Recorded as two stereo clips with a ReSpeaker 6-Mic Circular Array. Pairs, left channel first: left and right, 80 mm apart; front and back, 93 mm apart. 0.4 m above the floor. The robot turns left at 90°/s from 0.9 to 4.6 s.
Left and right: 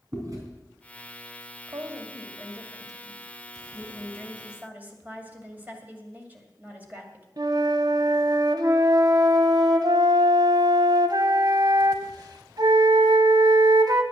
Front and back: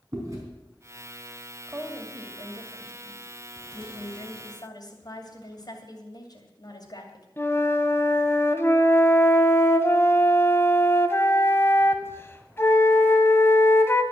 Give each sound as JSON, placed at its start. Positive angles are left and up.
{"t": 0.1, "sound": "chewing", "azimuth_deg": -130, "distance_m": 3.5}
{"t": 1.7, "sound": "a woman speaking", "azimuth_deg": -125, "distance_m": 2.5}
{"t": 7.4, "sound": "a flute", "azimuth_deg": -60, "distance_m": 1.0}